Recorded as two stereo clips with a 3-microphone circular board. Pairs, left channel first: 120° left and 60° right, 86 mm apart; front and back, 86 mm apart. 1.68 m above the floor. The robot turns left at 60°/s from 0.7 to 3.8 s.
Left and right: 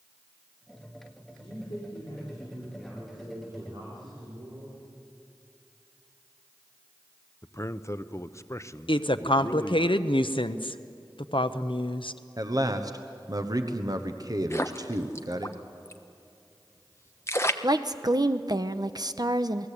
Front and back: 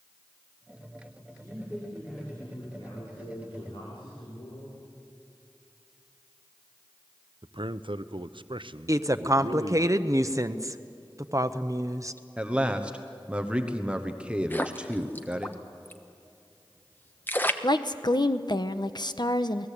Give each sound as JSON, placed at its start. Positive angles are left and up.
{"t": 1.4, "sound": "a man speaking", "azimuth_deg": 125, "distance_m": 5.5}
{"t": 7.4, "sound": "a man speaking", "azimuth_deg": 175, "distance_m": 0.8}
{"t": 8.9, "sound": "a woman speaking", "azimuth_deg": 130, "distance_m": 0.8}
{"t": 12.4, "sound": "a man speaking", "azimuth_deg": -100, "distance_m": 1.1}
{"t": 14.5, "sound": "a splash", "azimuth_deg": 65, "distance_m": 1.1}
{"t": 17.6, "sound": "a woman speaking", "azimuth_deg": -25, "distance_m": 0.9}